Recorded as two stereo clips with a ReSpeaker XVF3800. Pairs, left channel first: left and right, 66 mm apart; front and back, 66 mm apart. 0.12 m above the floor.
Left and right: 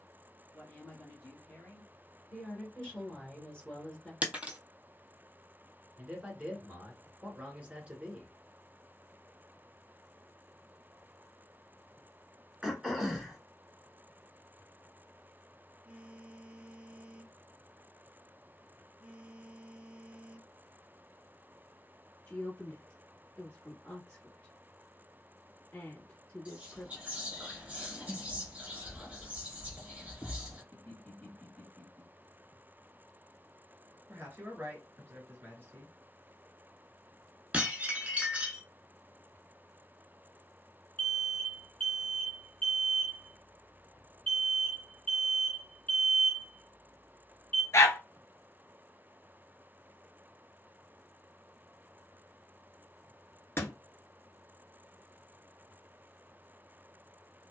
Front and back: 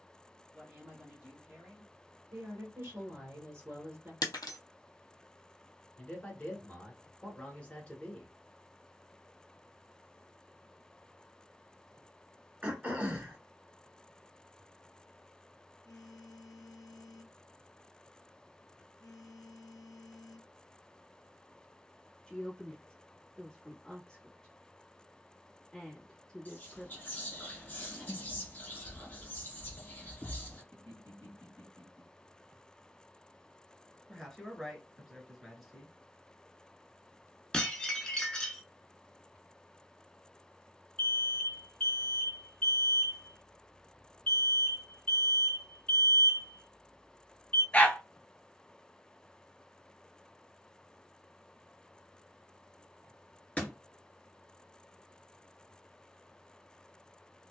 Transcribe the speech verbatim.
What am I going to do, Carrie? The artificial light as well as the... And if I did, Maud, what wrong is that to be? She opened it. It was from Oxford. And to this purpose. Perhaps you were right, observed His Majesty.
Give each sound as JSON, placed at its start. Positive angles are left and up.
{"t": 0.5, "sound": "a woman speaking", "azimuth_deg": 140, "distance_m": 1.5}
{"t": 2.3, "sound": "a woman speaking", "azimuth_deg": 160, "distance_m": 1.2}
{"t": 4.2, "sound": "breaking glass", "azimuth_deg": -20, "distance_m": 0.6}
{"t": 6.0, "sound": "a man speaking", "azimuth_deg": -45, "distance_m": 1.2}
{"t": 12.6, "sound": "throat clearing", "azimuth_deg": -165, "distance_m": 1.1}
{"t": 15.8, "sound": "a phone buzzing", "azimuth_deg": -20, "distance_m": 0.7}
{"t": 22.3, "sound": "a woman speaking", "azimuth_deg": 65, "distance_m": 1.4}
{"t": 26.4, "sound": "whispering", "azimuth_deg": -40, "distance_m": 1.7}
{"t": 30.7, "sound": "laughter", "azimuth_deg": 15, "distance_m": 1.7}
{"t": 34.1, "sound": "a man speaking", "azimuth_deg": -85, "distance_m": 1.2}
{"t": 37.5, "sound": "dishes clattering", "azimuth_deg": -60, "distance_m": 0.8}
{"t": 41.0, "sound": "an alarm", "azimuth_deg": 40, "distance_m": 2.0}
{"t": 47.7, "sound": "a dog barking", "azimuth_deg": 65, "distance_m": 0.7}
{"t": 53.6, "sound": "a door slam", "azimuth_deg": 65, "distance_m": 1.1}